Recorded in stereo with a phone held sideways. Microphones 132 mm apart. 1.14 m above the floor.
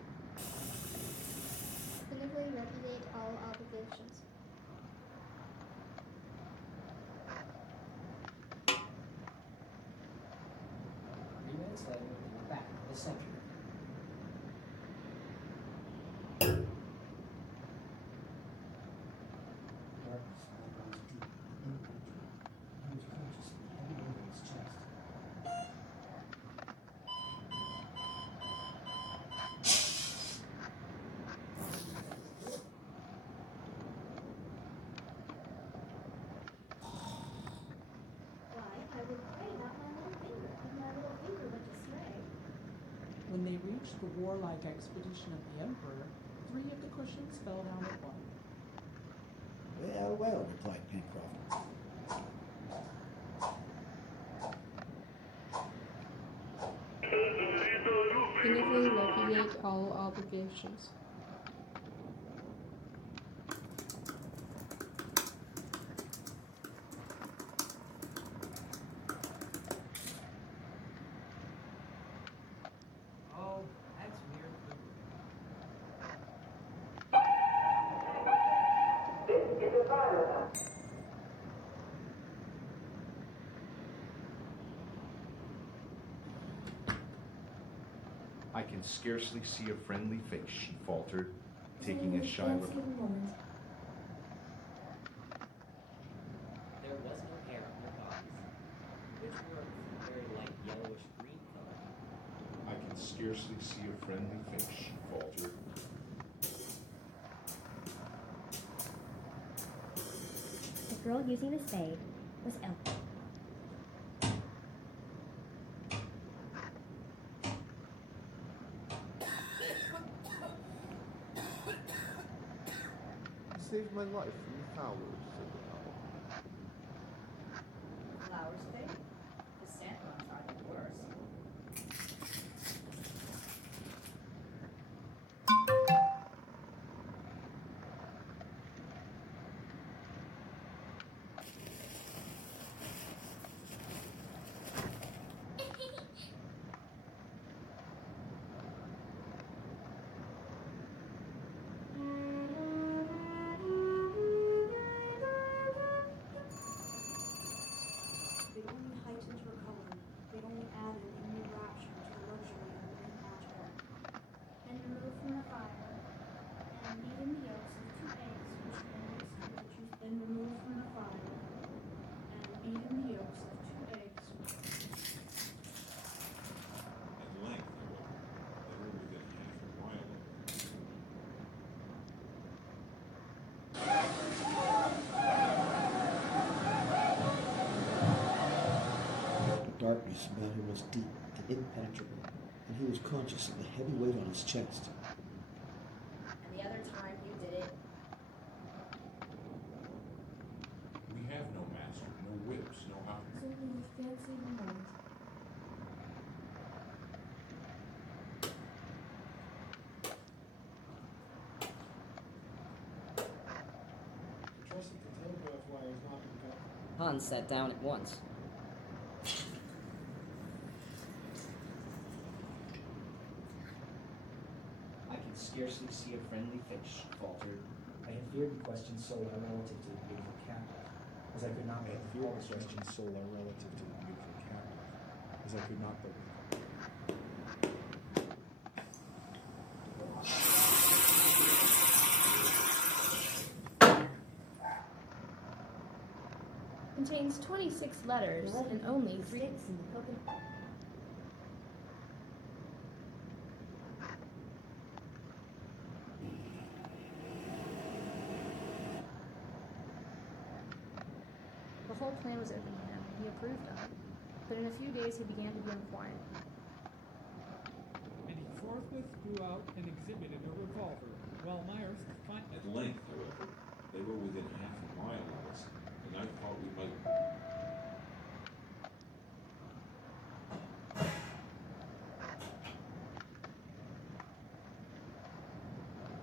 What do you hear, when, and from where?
0.4 s frying: 70° left (ahead or behind), 2.5 m
2.1 s a woman speaking: 30° right (ahead or behind), 1.2 m
8.7 s a snare drum: 45° left (ahead or behind), 0.6 m
11.4 s a man speaking: 25° left (ahead or behind), 2.0 m
16.4 s a clunk: 55° left (ahead or behind), 0.8 m
19.9 s a man speaking: 75° right (ahead or behind), 4 m
25.4 s a doorbell: 55° left (ahead or behind), 3 m
27.1 s an alarm clock: 60° right (ahead or behind), 2.5 m
29.6 s breaking glass: 55° left (ahead or behind), 2.5 m
31.5 s a zipper: 75° right (ahead or behind), 2.5 m
36.8 s snoring: 20° right (ahead or behind), 3 m
38.5 s a woman speaking: 50° right (ahead or behind), 3 m
43.3 s a woman speaking: 30° left (ahead or behind), 0.7 m
49.8 s a man speaking: 60° left (ahead or behind), 1.1 m
51.5 s a whoosh: 30° left (ahead or behind), 1.1 m
57.0 s singing: 65° left (ahead or behind), 0.7 m
58.4 s a woman speaking: 40° left (ahead or behind), 0.7 m
63.5 s typing on a keyboard: 25° right (ahead or behind), 0.7 m
69.9 s a camera shutter: 15° right (ahead or behind), 2 m
73.3 s a man speaking: 20° right (ahead or behind), 4 m
77.1 s a fire alarm: 70° right (ahead or behind), 4 m
80.5 s a bell: 80° left, 1.1 m
86.2 s a drawer: 30° right (ahead or behind), 0.7 m
88.5 s a man speaking: 10° left (ahead or behind), 1.1 m
91.8 s a woman speaking: 90° right, 3.5 m
96.8 s a man speaking: 70° left (ahead or behind), 1.4 m
102.7 s a man speaking: 80° left, 2 m
104.6 s a snare drum: 60° left (ahead or behind), 1.1 m
110.9 s a woman speaking: 15° left (ahead or behind), 0.5 m
112.8 s an alarm clock: 55° right (ahead or behind), 1.8 m
119.2 s a cough: 35° right (ahead or behind), 1.3 m
123.5 s a man speaking: 30° right (ahead or behind), 0.8 m
128.1 s a woman speaking: 40° right (ahead or behind), 2.5 m
131.7 s crushing: 10° right (ahead or behind), 3 m
135.5 s an alarm: 25° right (ahead or behind), 0.5 m
141.4 s crumpling: 80° left, 0.6 m
145.6 s a giggle: 35° right (ahead or behind), 1.2 m
151.9 s a flute: 50° right (ahead or behind), 2.5 m
156.5 s a phone ringing: 10° right (ahead or behind), 4.5 m
158.5 s a woman speaking: 30° right (ahead or behind), 3.5 m
164.7 s a woman speaking: 15° right (ahead or behind), 3 m
170.0 s a woman speaking: 50° right (ahead or behind), 3 m
174.4 s crushing: 50° right (ahead or behind), 2 m
177.2 s a man speaking: 65° right (ahead or behind), 1.4 m
180.5 s a camera shutter: centre (ahead or behind), 1.5 m
183.7 s a bird: 30° right (ahead or behind), 2.5 m
189.7 s a man speaking: 60° right (ahead or behind), 0.7 m
196.4 s a woman speaking: 15° left (ahead or behind), 2.5 m
201.1 s a man speaking: 80° left, 2 m
203.3 s a woman speaking: 20° right (ahead or behind), 2.5 m
208.4 s hammering: 40° left (ahead or behind), 1.4 m
214.5 s a man speaking: 70° left (ahead or behind), 2 m
217.0 s a man speaking: 45° left (ahead or behind), 0.6 m
219.2 s a splash: 5° right (ahead or behind), 4 m
225.1 s a man speaking: 50° right (ahead or behind), 2.5 m
228.1 s a man speaking: 40° right (ahead or behind), 3 m
231.8 s a man speaking: 75° left (ahead or behind), 0.7 m
236.5 s a clap: 70° left (ahead or behind), 0.6 m
238.8 s a running tap: 70° left (ahead or behind), 0.9 m
243.8 s a door slam: 10° left (ahead or behind), 1.1 m
247.0 s a woman speaking: 30° right (ahead or behind), 0.8 m
248.4 s a woman speaking: 55° right (ahead or behind), 0.8 m
250.3 s a piano: 80° right, 4.5 m
256.2 s a microwave: 70° right (ahead or behind), 1.2 m
261.9 s a woman speaking: 25° left (ahead or behind), 0.6 m
268.3 s a man speaking: 75° right (ahead or behind), 0.7 m
272.5 s a man speaking: 65° left (ahead or behind), 1.9 m
277.1 s a piano: 50° left (ahead or behind), 0.9 m
280.5 s a cupboard door: 20° right (ahead or behind), 2.5 m